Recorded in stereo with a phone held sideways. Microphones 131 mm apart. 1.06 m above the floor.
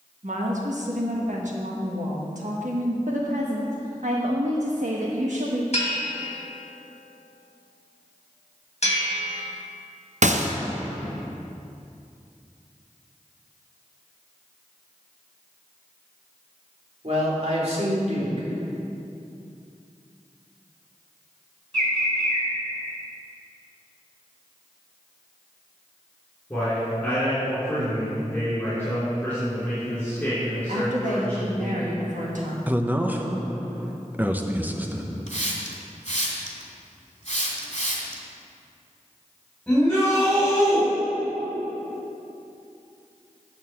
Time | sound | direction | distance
0.2 | a woman speaking | 70° right (ahead or behind) | 1.3 m
3.1 | a woman speaking | 65° right (ahead or behind) | 0.9 m
5.7 | a bell | 55° left (ahead or behind) | 1.7 m
10.2 | a gunshot | 65° right (ahead or behind) | 0.6 m
17.0 | a man speaking | 50° right (ahead or behind) | 3 m
21.7 | a bird | 5° left (ahead or behind) | 3 m
26.5 | a man speaking | 10° left (ahead or behind) | 3.5 m
30.7 | a woman speaking | 70° right (ahead or behind) | 1.9 m
32.7 | a man speaking | 15° right (ahead or behind) | 0.7 m
35.3 | a hiss | 60° left (ahead or behind) | 2.5 m
39.7 | a shout | 5° left (ahead or behind) | 3.5 m